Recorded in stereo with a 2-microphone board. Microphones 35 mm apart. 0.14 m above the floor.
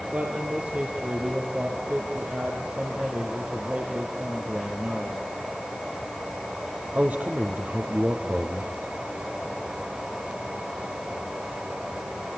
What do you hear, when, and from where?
0.1 s a man speaking: 40° right (ahead or behind), 3 m
7.0 s a man speaking: 45° right (ahead or behind), 3.5 m